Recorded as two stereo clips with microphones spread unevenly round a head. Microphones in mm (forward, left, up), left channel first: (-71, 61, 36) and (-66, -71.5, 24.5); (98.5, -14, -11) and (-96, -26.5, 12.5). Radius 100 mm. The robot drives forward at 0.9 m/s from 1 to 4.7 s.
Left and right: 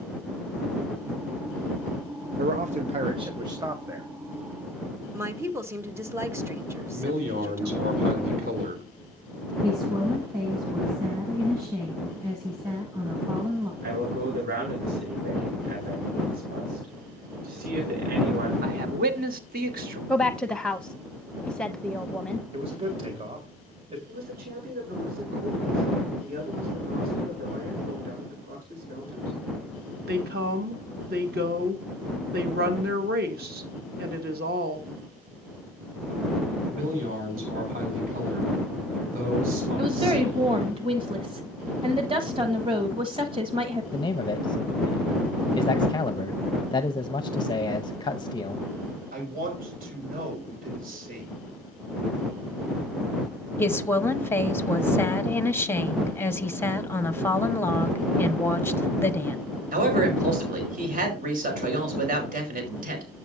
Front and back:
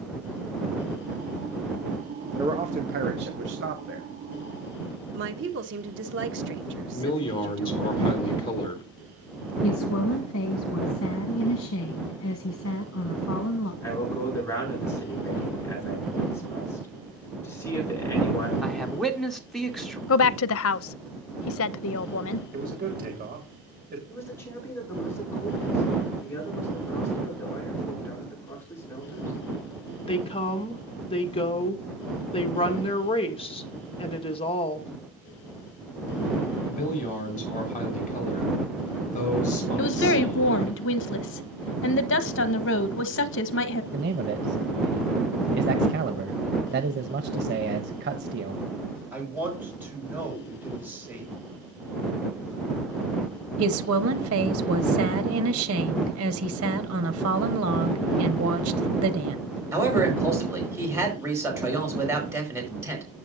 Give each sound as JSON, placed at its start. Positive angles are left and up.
{"t": 2.4, "sound": "a man speaking", "azimuth_deg": -100, "distance_m": 0.7}
{"t": 5.1, "sound": "a woman speaking", "azimuth_deg": -160, "distance_m": 1.6}
{"t": 6.9, "sound": "a man speaking", "azimuth_deg": -60, "distance_m": 3.0}
{"t": 9.6, "sound": "a woman speaking", "azimuth_deg": -15, "distance_m": 1.4}
{"t": 13.8, "sound": "a man speaking", "azimuth_deg": -75, "distance_m": 8.5}
{"t": 18.6, "sound": "a man speaking", "azimuth_deg": -85, "distance_m": 1.8}
{"t": 20.1, "sound": "a woman speaking", "azimuth_deg": 10, "distance_m": 0.5}
{"t": 22.5, "sound": "a man speaking", "azimuth_deg": -130, "distance_m": 2.5}
{"t": 24.1, "sound": "a man speaking", "azimuth_deg": -75, "distance_m": 9.0}
{"t": 30.1, "sound": "a woman speaking", "azimuth_deg": -60, "distance_m": 1.4}
{"t": 36.7, "sound": "a man speaking", "azimuth_deg": -50, "distance_m": 5.0}
{"t": 39.8, "sound": "a woman speaking", "azimuth_deg": -20, "distance_m": 1.3}
{"t": 43.9, "sound": "a man speaking", "azimuth_deg": 145, "distance_m": 0.7}
{"t": 49.1, "sound": "a man speaking", "azimuth_deg": -95, "distance_m": 6.0}
{"t": 53.6, "sound": "a woman speaking", "azimuth_deg": 165, "distance_m": 1.3}
{"t": 59.7, "sound": "a man speaking", "azimuth_deg": -100, "distance_m": 5.0}